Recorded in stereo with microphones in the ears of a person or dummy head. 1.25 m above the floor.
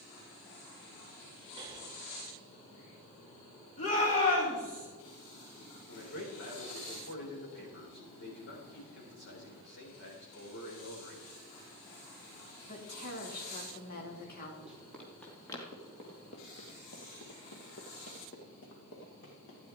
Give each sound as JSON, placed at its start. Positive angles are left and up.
{"t": 1.6, "sound": "breathing", "side_deg": -20, "distance_m": 0.8}
{"t": 3.8, "sound": "a shout", "side_deg": 40, "distance_m": 3.5}
{"t": 5.9, "sound": "a man speaking", "side_deg": 60, "distance_m": 3.5}
{"t": 12.7, "sound": "a woman speaking", "side_deg": 50, "distance_m": 3.0}
{"t": 14.7, "sound": "running footsteps", "side_deg": 0, "distance_m": 2.5}